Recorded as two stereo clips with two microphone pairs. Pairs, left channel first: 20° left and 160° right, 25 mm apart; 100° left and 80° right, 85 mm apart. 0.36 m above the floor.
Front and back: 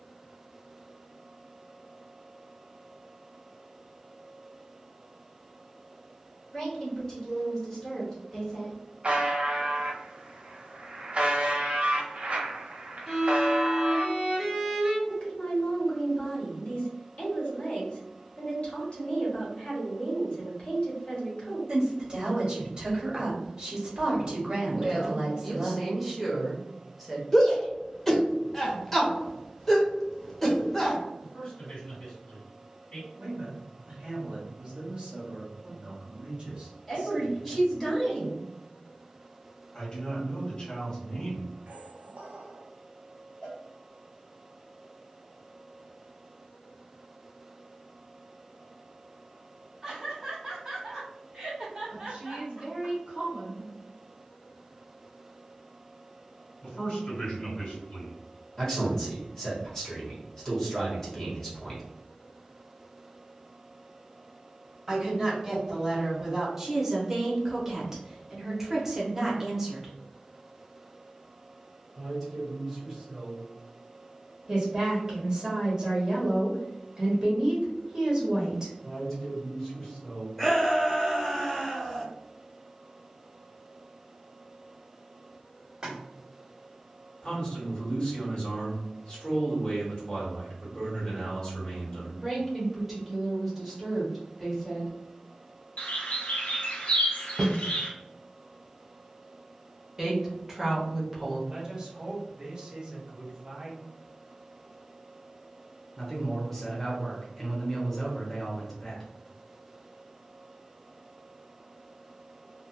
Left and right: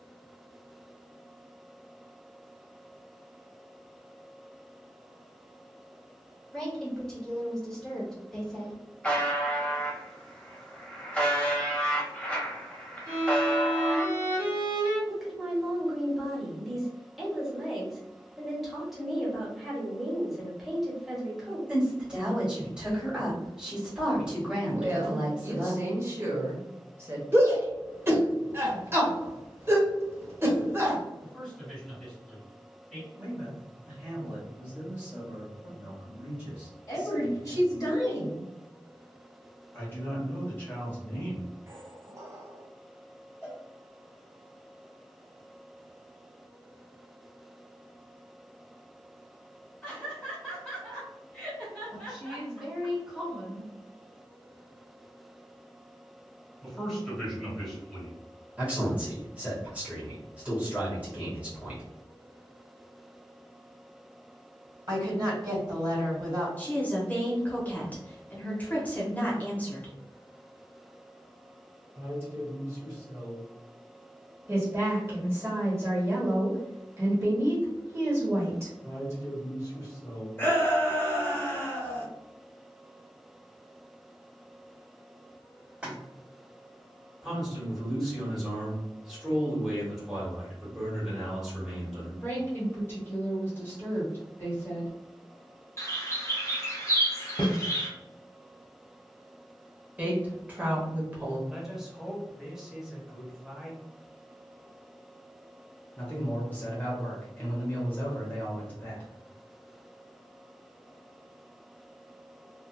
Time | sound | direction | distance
6.5 | a woman speaking | 30° left | 1.3 m
9.0 | a buzzer | 175° left | 0.7 m
13.1 | a violin | 85° right | 1.4 m
15.1 | a woman speaking | 5° left | 1.2 m
21.7 | a woman speaking | 150° right | 1.7 m
24.7 | a woman speaking | 85° right | 1.0 m
27.3 | a shout | 60° right | 1.0 m
31.2 | a man speaking | 30° left | 1.9 m
33.2 | a man speaking | 145° right | 1.1 m
36.9 | a woman speaking | 110° left | 1.6 m
39.7 | a man speaking | 55° left | 1.1 m
41.7 | a squeak | 135° right | 0.5 m
43.4 | a cowbell | 35° left | 1.4 m
49.8 | laughter | 170° left | 1.1 m
51.9 | a woman speaking | 165° right | 1.9 m
56.6 | a man speaking | 10° left | 1.9 m
58.6 | a man speaking | 35° right | 1.3 m
64.9 | a woman speaking | 85° right | 1.8 m
66.6 | a woman speaking | 150° left | 0.9 m
72.0 | a man speaking | 70° right | 1.4 m
74.5 | a woman speaking | 115° right | 1.5 m
78.8 | a man speaking | 95° left | 1.3 m
80.4 | a shout | 105° left | 0.9 m
85.8 | a splash | 145° right | 1.5 m
87.2 | a man speaking | 10° left | 1.6 m
92.2 | a woman speaking | 125° left | 1.3 m
95.8 | a bird | 45° left | 1.0 m
97.4 | a snare drum | 115° left | 1.0 m
100.0 | a woman speaking | 125° right | 0.9 m
101.5 | a man speaking | 160° right | 0.9 m
106.0 | a man speaking | 110° left | 0.8 m